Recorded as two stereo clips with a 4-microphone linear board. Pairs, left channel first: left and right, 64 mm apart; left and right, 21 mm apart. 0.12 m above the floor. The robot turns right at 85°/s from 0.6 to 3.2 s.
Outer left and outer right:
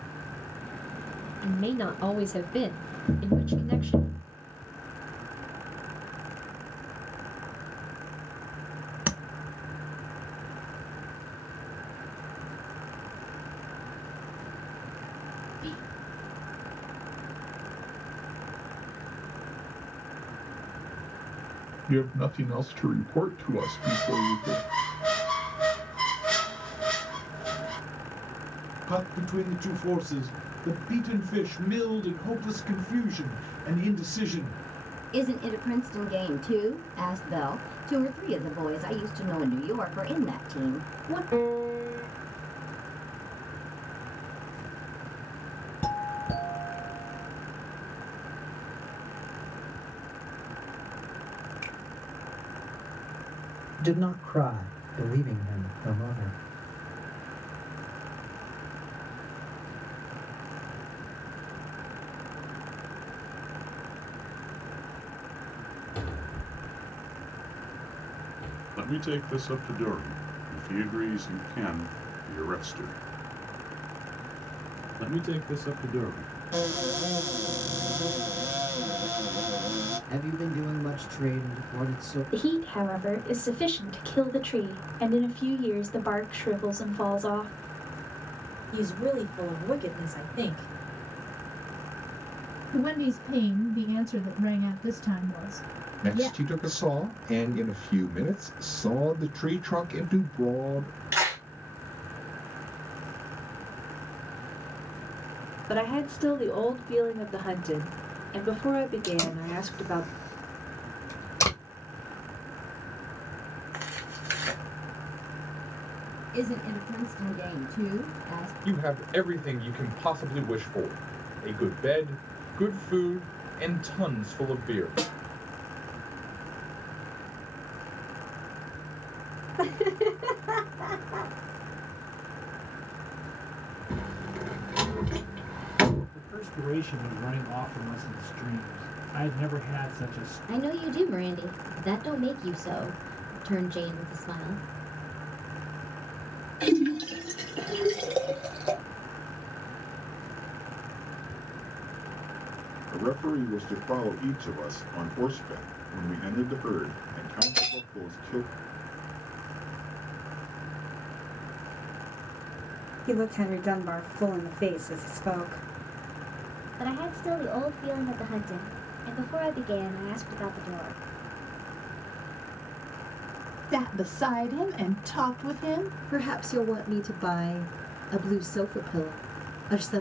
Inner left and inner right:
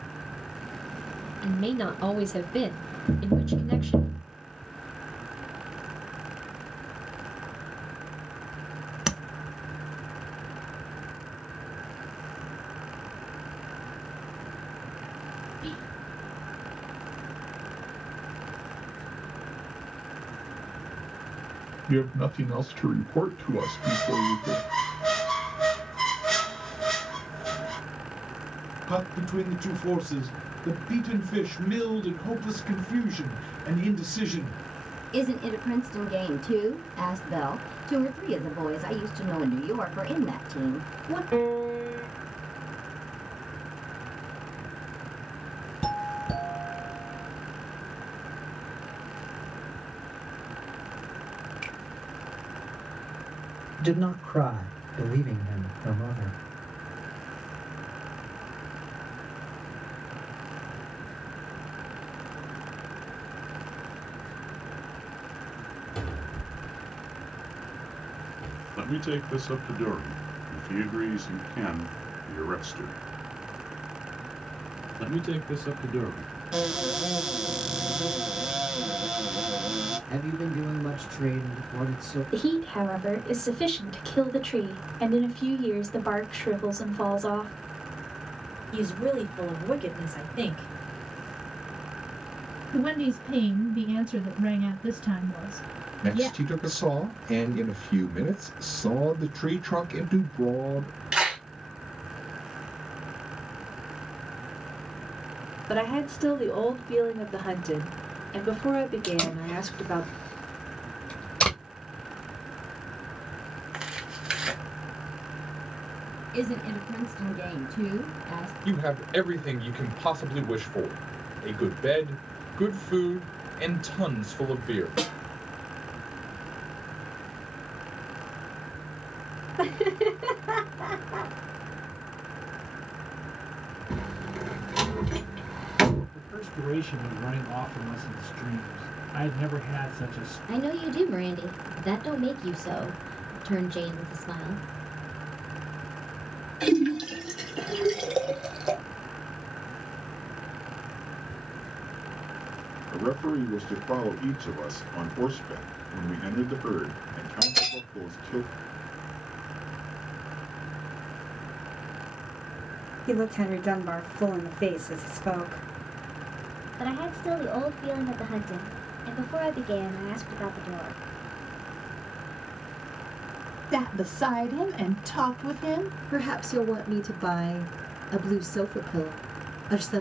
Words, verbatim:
and may not always have been, in which connection? You have nothing else to report to us before you go. Caught between the two forces, the beaten fish milled in hopeless confusion and indecision. Isn't it a Princeton game, too? Asked Belle. Two or three of the boys I used to know in New York are in that team. What? Did not cry, believing him her mother. Let me take this up to Dory. If he agrees, you can be arrested. Let me take this up to Dory. Have you been doing much trade in departed silk? The heat, however, is sufficient to kill the tree, and in a few years the bark shrivels and falls off. He's really full of wickedness, I think. To Wendy's pain, the answer that rang out this time was... Next yeah. He took a saw, and in a few minutes, sawed the tree trunk into broad... But I had still the old feeling of the hunted, and before I began, I asked about... Isn't it a Princeton game, too? Asked... You have everything you can possibly wish for. A good bed, good food, and tons full of beer. Was running off from us in streams. I had never had such a... I know you do, Mirandy. That don't make you so, returned Jane with a smile. A referee was to follow each of us on horseback when we entered the herd and count the buffaloes killed. He looked Henry Dunbar full in the face as he spoke. But I had still the old feeling of the hunted, and before I began, I asked about the door. Sat beside him and talked with him? Perhaps you'll want me to buy a blue sofa pillow or some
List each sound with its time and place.
1.4 s a woman speaking: 70° left, 1.2 m; by 4.1 s 140° right, 1.2 m
3.1 s knocking: 40° left (ahead or behind), 1.3 m; by 4.2 s 35° left (ahead or behind), 1.3 m
9.1 s tapping: 25° right (ahead or behind), 0.5 m
15.6 s whispering: 20° right (ahead or behind), 1.6 m
21.9 s a man speaking: 5° right (ahead or behind), 1.8 m
23.6 s a squeak: 15° left (ahead or behind), 0.5 m
28.9 s a man speaking: 25° right (ahead or behind), 1.5 m
35.1 s a woman speaking: 10° right (ahead or behind), 1.1 m
41.3 s a piano: 50° right (ahead or behind), 1.4 m
45.8 s a doorbell: 25° left (ahead or behind), 2 m
51.6 s a finger snap: 40° right (ahead or behind), 1.7 m
53.8 s a man speaking: 40° right (ahead or behind), 1.9 m
66.0 s a cupboard door: 25° left (ahead or behind), 1.1 m
68.8 s a man speaking: 5° right (ahead or behind), 1.1 m
75.0 s a man speaking: 40° right (ahead or behind), 2 m
76.5 s a cupboard door: 35° right (ahead or behind), 0.6 m
80.1 s a man speaking: 5° right (ahead or behind), 1.7 m
82.3 s a woman speaking: 20° left (ahead or behind), 1.3 m
88.7 s a woman speaking: 40° right (ahead or behind), 1.6 m
92.7 s a woman speaking: 45° right (ahead or behind), 1.9 m
96.0 s a man speaking: 10° right (ahead or behind), 1.4 m
101.1 s a clap: 40° right (ahead or behind), 1.6 m
105.7 s a woman speaking: 15° left (ahead or behind), 1.2 m
109.0 s tape being pulled: 50° left (ahead or behind), 0.9 m
113.7 s tearing paper: 35° right (ahead or behind), 0.8 m
116.3 s a woman speaking: 35° right (ahead or behind), 2 m
118.7 s a man speaking: 20° right (ahead or behind), 1.3 m
125.0 s a snare drum: 25° right (ahead or behind), 1.9 m
129.6 s laughter: 35° right (ahead or behind), 1.4 m
133.9 s a door slam: 25° right (ahead or behind), 1.2 m
136.1 s a man speaking: 30° left (ahead or behind), 2.0 m
140.5 s a woman speaking: 15° right (ahead or behind), 1.4 m
146.6 s a splash: 20° right (ahead or behind), 0.6 m
152.9 s a man speaking: 20° right (ahead or behind), 1.4 m
157.4 s a bell: 20° right (ahead or behind), 0.6 m
163.1 s a woman speaking: 25° right (ahead or behind), 1.5 m
166.8 s a woman speaking: 15° right (ahead or behind), 1.1 m
173.7 s a woman speaking: 20° right (ahead or behind), 1.5 m
176.1 s a woman speaking: 10° left (ahead or behind), 1.0 m